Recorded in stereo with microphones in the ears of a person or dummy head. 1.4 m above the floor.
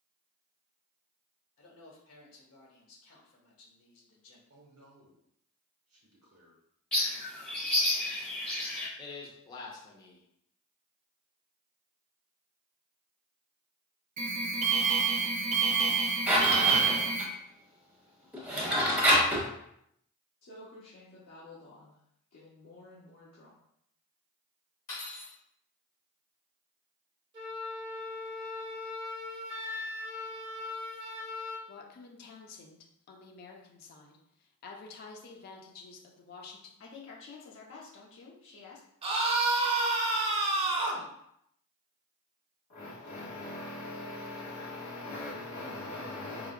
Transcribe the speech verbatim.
I don't know if parents or guardians count for much in these degenerate. Oh no, she declared. It is blasphemy. So Grushenka babbled on, getting more and more drunk. Whatcom and Townsend, on the American side, advertised the advantages of the Washington... I think our chances are best, don't you? She asked. Ah!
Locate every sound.
1.6 s a man speaking: 75° left (ahead or behind), 1.4 m
4.5 s a man speaking: 65° right (ahead or behind), 1.0 m
6.9 s a bird: 5° left (ahead or behind), 0.9 m
9.0 s a man speaking: 25° left (ahead or behind), 0.7 m
14.2 s an alarm: 35° right (ahead or behind), 0.6 m
16.3 s a drawer: 10° right (ahead or behind), 1.1 m
20.4 s a woman speaking: 80° left, 1.1 m
24.9 s cutlery clinking: 50° left (ahead or behind), 1.4 m
27.3 s a flute: 25° right (ahead or behind), 1.1 m
31.7 s a woman speaking: 55° left (ahead or behind), 0.7 m
36.8 s a woman speaking: 65° left (ahead or behind), 0.8 m
39.0 s a scream: 30° right (ahead or behind), 1.1 m
42.7 s a drill: 50° left (ahead or behind), 0.9 m